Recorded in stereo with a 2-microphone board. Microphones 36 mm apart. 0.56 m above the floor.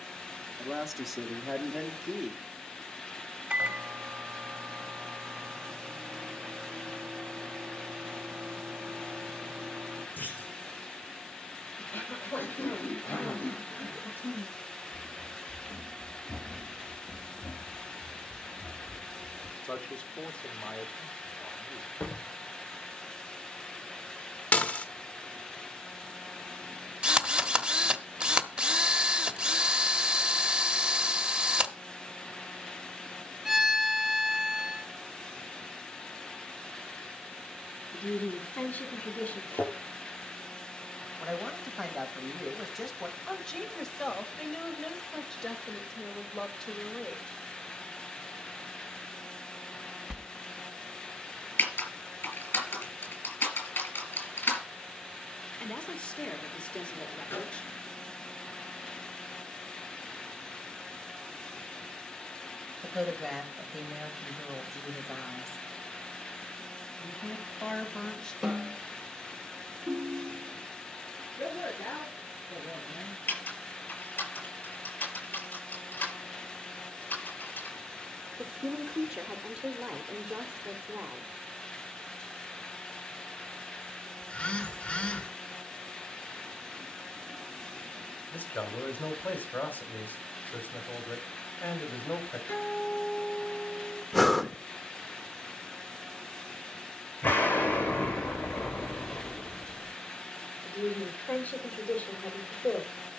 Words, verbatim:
Elasticity hadn't been keyed. Such was forcing my attention on you. Beauty, friendship, and tradition. What I wanted to find out from you was just what... Oh, Jane herself, I know of no such definite tale of love to relate. And as I stared at this desolate wreckage, the photograph of the American girl drew his eyes. The campfire burnt stuff. Good work, Al. Good work, man. This human creature had entered life in just this way. This jungle is no place for us, at least, said Smith Oldrick, and it is no place. The duty of friendship and tradition had been fulfilled.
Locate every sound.
0.6 s a man speaking: 10° right (ahead or behind), 1.2 m
3.5 s a microwave: 45° right (ahead or behind), 1.1 m
10.2 s a clunk: 65° left (ahead or behind), 9 m
11.8 s throat clearing: 70° left (ahead or behind), 6.5 m
14.9 s running footsteps: 20° right (ahead or behind), 2 m; by 19.5 s 65° left (ahead or behind), 3 m
19.6 s a man speaking: 35° left (ahead or behind), 1.6 m
22.0 s a thud: 65° left (ahead or behind), 4.5 m
24.5 s dishes clattering: 50° left (ahead or behind), 1.2 m
27.0 s a drill: 35° right (ahead or behind), 1.0 m
33.5 s a violin: 15° right (ahead or behind), 1.4 m
37.9 s a woman speaking: 50° left (ahead or behind), 4 m
39.5 s a thud: 85° left, 7 m
41.2 s a man speaking: 5° left (ahead or behind), 2.5 m
43.3 s a woman speaking: 20° left (ahead or behind), 2.5 m
50.1 s a sliding door: 20° right (ahead or behind), 0.9 m
51.6 s typing on a keyboard: 80° left, 4 m
55.6 s a woman speaking: 40° left (ahead or behind), 1.7 m
57.3 s a microwave: 80° left, 6.5 m
62.8 s a woman speaking: centre (ahead or behind), 2.5 m
67.0 s a man speaking: 20° left (ahead or behind), 3.5 m
68.4 s a snare drum: 15° right (ahead or behind), 3.5 m
69.9 s a ringtone: 60° right (ahead or behind), 3 m
71.4 s a man speaking: 80° left, 7 m
73.3 s typing on a keyboard: 65° left (ahead or behind), 8.5 m
78.4 s a woman speaking: 55° right (ahead or behind), 1.0 m
84.2 s a phone buzzing: 40° left (ahead or behind), 1.5 m
88.3 s a man speaking: 65° left (ahead or behind), 2.5 m
92.5 s a guitar: 70° left (ahead or behind), 7 m
94.1 s breathing: 5° left (ahead or behind), 0.8 m
97.2 s an explosion: 65° left (ahead or behind), 6.5 m
100.7 s a woman speaking: 55° left (ahead or behind), 2 m